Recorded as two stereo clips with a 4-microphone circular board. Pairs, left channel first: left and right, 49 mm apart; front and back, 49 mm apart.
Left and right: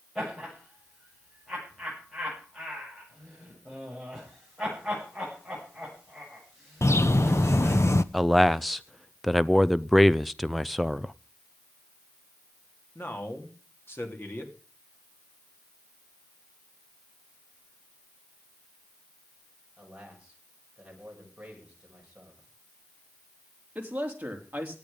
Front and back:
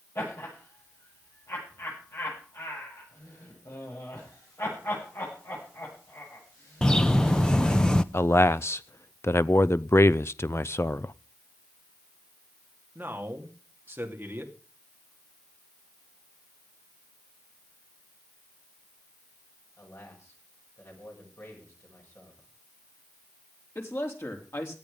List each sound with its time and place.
0.1 s laughter: 5° left, 9 m
6.8 s a bird: 75° left, 0.7 m
8.1 s a man speaking: straight ahead, 0.6 m
12.9 s a man speaking: 130° left, 2.5 m
19.8 s a man speaking: 15° right, 8.5 m
23.8 s a man speaking: 30° right, 3.5 m